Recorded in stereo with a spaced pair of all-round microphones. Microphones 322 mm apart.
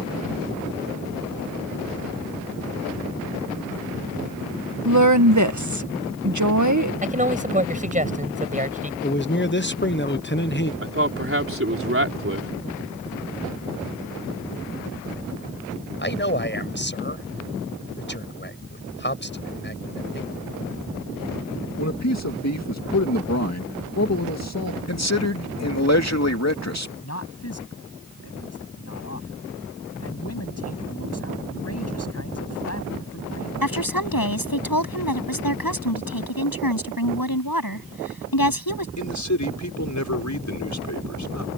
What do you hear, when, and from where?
4.8 s a woman speaking: 55° right (ahead or behind)
7.0 s a man speaking: 20° right (ahead or behind)
9.0 s a man speaking: 30° left (ahead or behind)
10.8 s a man speaking: 40° right (ahead or behind)
16.0 s a man speaking: 30° left (ahead or behind)
21.8 s a man speaking: 50° left (ahead or behind)
24.9 s a man speaking: 50° left (ahead or behind)
27.0 s a man speaking: 45° left (ahead or behind)
33.6 s a woman speaking: 85° left
39.0 s a man speaking: 55° left (ahead or behind)